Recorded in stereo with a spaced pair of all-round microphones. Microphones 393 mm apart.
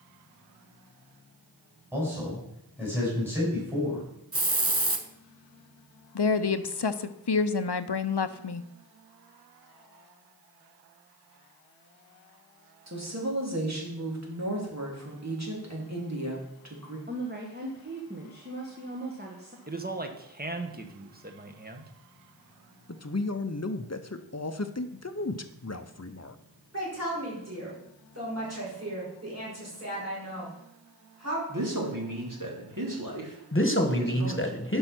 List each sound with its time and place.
1.9 s a man speaking: 5° right (ahead or behind), 5.5 m
4.3 s a hiss: 35° right (ahead or behind), 1.1 m
6.2 s a woman speaking: 80° left, 0.6 m
12.9 s a woman speaking: 40° right (ahead or behind), 3 m
17.1 s a woman speaking: 25° right (ahead or behind), 1.5 m
19.7 s a man speaking: 25° right (ahead or behind), 1.3 m
22.9 s a man speaking: 40° left (ahead or behind), 0.6 m
26.7 s a woman speaking: 40° right (ahead or behind), 5.5 m
31.5 s a man speaking: 50° right (ahead or behind), 3 m
33.5 s a man speaking: 30° left (ahead or behind), 1.4 m